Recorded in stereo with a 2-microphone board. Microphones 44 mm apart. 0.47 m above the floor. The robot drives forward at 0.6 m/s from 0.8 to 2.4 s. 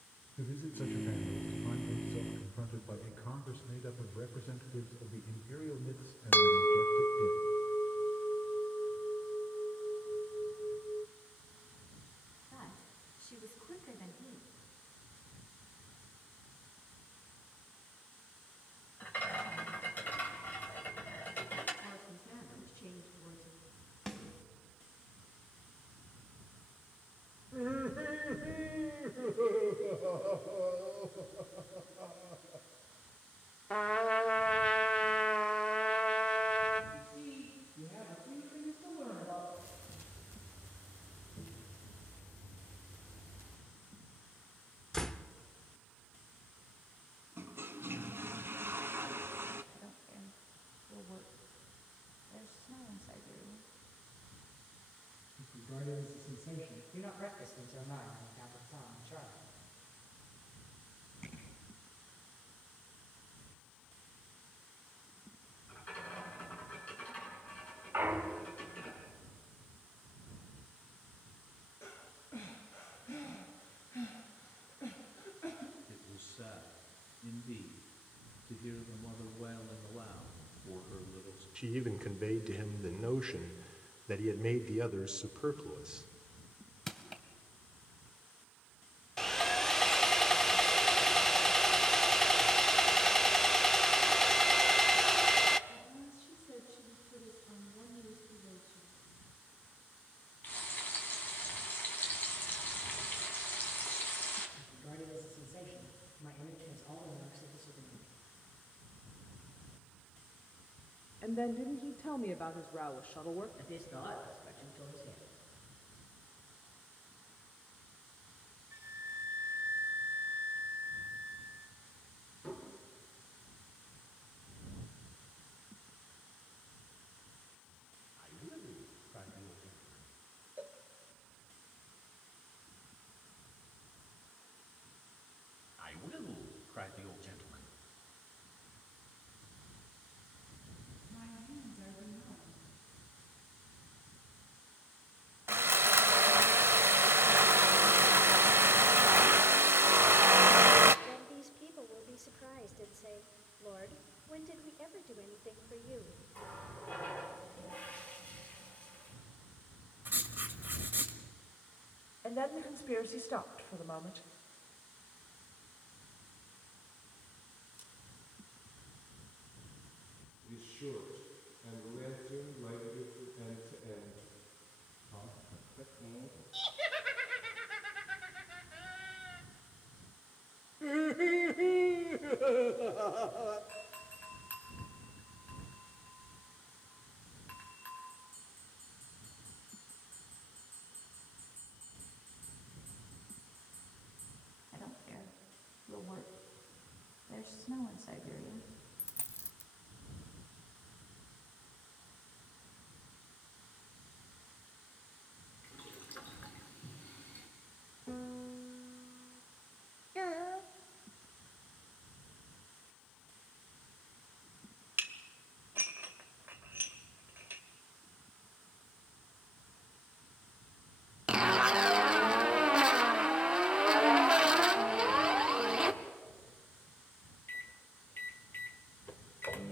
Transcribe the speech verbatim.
To visit such a family is to find oneself confronted by a Congress made up of representatives of the imperial myths and the majestic dead. But she was quicker than he. Allison's manners changed towards him. Regarded as a sensation. Do not breakfast until nine on account of Tom and Charlie. It was sad, indeed, to hear the mother wailing aloud for her little son. She even conveyed to him the notion that he had made the others superfluous. Regarded as a sensation, my image has all the marks of the Superman. And then didn't he tell me about his row with Shuttleworth? At this thought, I was scratching till his head. I will, cried the old man. I will, cried the old gentleman. When did we ever do anything for you? And then the conspiracy stopped for the moment. It is short, and the lantern lighted it from end to end. Huh? There's snow in Siberia.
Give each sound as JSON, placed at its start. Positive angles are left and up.
{"t": 0.4, "sound": "a man speaking", "side_deg": 50, "distance_m": 2.0}
{"t": 6.3, "sound": "a bell", "side_deg": 50, "distance_m": 0.5}
{"t": 12.5, "sound": "a woman speaking", "side_deg": 40, "distance_m": 4.5}
{"t": 19.0, "sound": "a rattle", "side_deg": 45, "distance_m": 3.0}
{"t": 21.8, "sound": "a woman speaking", "side_deg": 75, "distance_m": 7.0}
{"t": 24.1, "sound": "a snare drum", "side_deg": 10, "distance_m": 2.0}
{"t": 27.5, "sound": "laughter", "side_deg": -30, "distance_m": 2.0}
{"t": 33.7, "sound": "a trumpet", "side_deg": 20, "distance_m": 1.2}
{"t": 36.9, "sound": "a woman speaking", "side_deg": 60, "distance_m": 9.5}
{"t": 39.5, "sound": "a thud", "side_deg": 75, "distance_m": 8.5}
{"t": 44.9, "sound": "a door slam", "side_deg": 10, "distance_m": 0.9}
{"t": 47.4, "sound": "a toilet flushing", "side_deg": -65, "distance_m": 1.0}
{"t": 49.7, "sound": "a woman speaking", "side_deg": 70, "distance_m": 3.0}
{"t": 55.4, "sound": "a man speaking", "side_deg": 75, "distance_m": 3.5}
{"t": 56.9, "sound": "a man speaking", "side_deg": 85, "distance_m": 9.0}
{"t": 61.2, "sound": "tapping", "side_deg": 25, "distance_m": 9.0}
{"t": 65.7, "sound": "a rattle", "side_deg": 40, "distance_m": 7.0}
{"t": 67.9, "sound": "a clunk", "side_deg": -55, "distance_m": 1.8}
{"t": 71.8, "sound": "breathing", "side_deg": 80, "distance_m": 4.0}
{"t": 75.9, "sound": "a man speaking", "side_deg": 60, "distance_m": 5.0}
{"t": 81.5, "sound": "a man speaking", "side_deg": -20, "distance_m": 1.6}
{"t": 86.9, "sound": "crushing", "side_deg": 10, "distance_m": 1.4}
{"t": 89.2, "sound": "sawing", "side_deg": 10, "distance_m": 0.7}
{"t": 95.7, "sound": "a woman speaking", "side_deg": 80, "distance_m": 6.5}
{"t": 100.4, "sound": "frying", "side_deg": 45, "distance_m": 3.0}
{"t": 104.6, "sound": "a man speaking", "side_deg": 70, "distance_m": 8.5}
{"t": 111.2, "sound": "a woman speaking", "side_deg": 35, "distance_m": 1.0}
{"t": 113.6, "sound": "a man speaking", "side_deg": 75, "distance_m": 9.0}
{"t": 118.7, "sound": "a flute", "side_deg": -75, "distance_m": 1.6}
{"t": 122.4, "sound": "dishes clattering", "side_deg": 40, "distance_m": 4.0}
{"t": 128.2, "sound": "a man speaking", "side_deg": 35, "distance_m": 3.5}
{"t": 130.6, "sound": "a cowbell", "side_deg": -40, "distance_m": 1.4}
{"t": 135.8, "sound": "a man speaking", "side_deg": 15, "distance_m": 3.0}
{"t": 141.1, "sound": "a woman speaking", "side_deg": 75, "distance_m": 7.5}
{"t": 145.5, "sound": "sawing", "side_deg": -70, "distance_m": 0.5}
{"t": 151.1, "sound": "a woman speaking", "side_deg": 0, "distance_m": 1.4}
{"t": 156.3, "sound": "a running tap", "side_deg": 45, "distance_m": 8.5}
{"t": 160.1, "sound": "writing", "side_deg": -50, "distance_m": 1.5}
{"t": 162.2, "sound": "a woman speaking", "side_deg": 65, "distance_m": 1.8}
{"t": 167.7, "sound": "scissors", "side_deg": 50, "distance_m": 4.0}
{"t": 170.4, "sound": "a man speaking", "side_deg": 60, "distance_m": 9.5}
{"t": 175.1, "sound": "a man speaking", "side_deg": 65, "distance_m": 3.5}
{"t": 176.5, "sound": "laughter", "side_deg": -5, "distance_m": 2.0}
{"t": 180.8, "sound": "laughter", "side_deg": 5, "distance_m": 1.2}
{"t": 183.7, "sound": "a doorbell", "side_deg": 45, "distance_m": 3.5}
{"t": 188.1, "sound": "a bell", "side_deg": 50, "distance_m": 5.0}
{"t": 194.7, "sound": "a woman speaking", "side_deg": 65, "distance_m": 3.0}
{"t": 199.0, "sound": "a dropped coin", "side_deg": 80, "distance_m": 0.8}
{"t": 205.6, "sound": "boiling", "side_deg": 45, "distance_m": 3.0}
{"t": 208.1, "sound": "a piano", "side_deg": 25, "distance_m": 3.5}
{"t": 210.2, "sound": "a child speaking", "side_deg": 25, "distance_m": 0.8}
{"t": 215.0, "sound": "dishes clattering", "side_deg": -60, "distance_m": 1.2}
{"t": 221.3, "sound": "a zipper", "side_deg": -20, "distance_m": 1.2}
{"t": 227.5, "sound": "a microwave", "side_deg": 50, "distance_m": 1.1}